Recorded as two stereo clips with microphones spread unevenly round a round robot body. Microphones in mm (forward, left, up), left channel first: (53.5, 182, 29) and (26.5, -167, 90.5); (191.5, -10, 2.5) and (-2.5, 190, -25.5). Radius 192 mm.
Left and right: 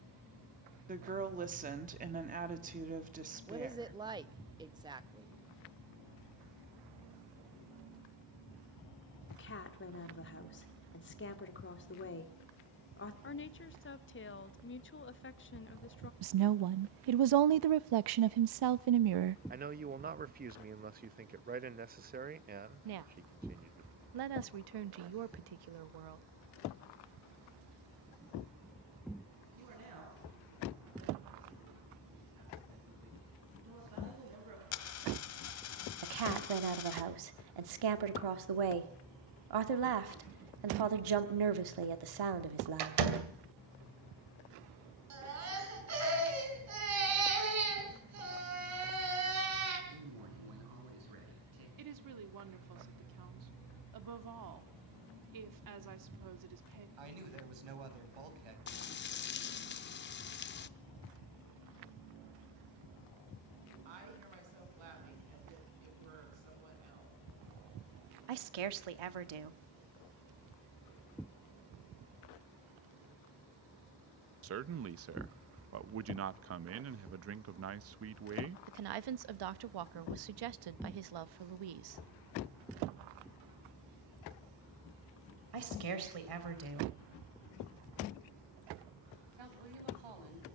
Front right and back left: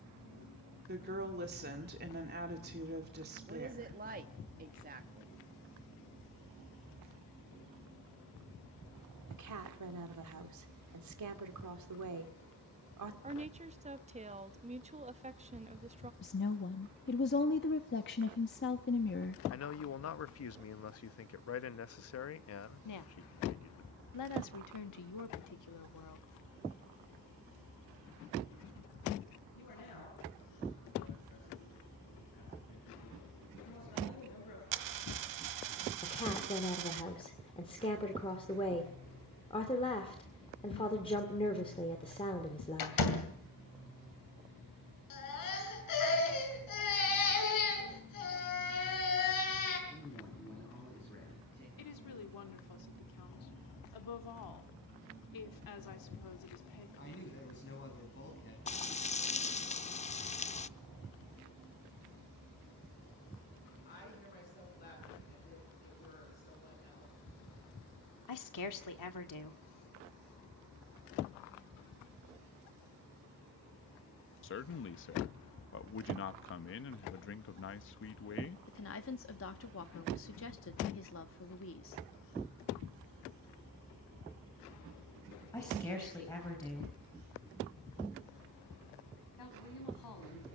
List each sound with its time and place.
0.9 s a woman speaking: 165° right, 1.8 m
3.5 s a woman speaking: straight behind, 0.9 m
9.3 s a woman speaking: 140° left, 2 m
13.2 s a woman speaking: 90° left, 1.0 m
16.2 s a woman speaking: 100° right, 0.5 m
19.5 s a man speaking: 25° right, 0.7 m
22.9 s a woman speaking: 75° right, 1.0 m
29.6 s a man speaking: 65° right, 10 m
34.7 s a dropped coin: 140° left, 1.3 m
36.0 s a woman speaking: 125° right, 1.9 m
42.8 s a door slam: 75° right, 2.5 m
45.1 s a baby crying: 50° right, 6 m
49.9 s a man speaking: 130° right, 9 m
51.8 s a woman speaking: 60° right, 1.6 m
57.0 s a man speaking: 110° right, 5 m
58.7 s frying: 20° left, 0.8 m
63.9 s a woman speaking: 115° right, 10 m
68.3 s a woman speaking: 85° right, 1.5 m
74.4 s a man speaking: 55° right, 0.7 m
78.7 s a woman speaking: 100° right, 1.0 m
85.5 s a woman speaking: 130° right, 3.5 m
89.4 s a woman speaking: 85° right, 6 m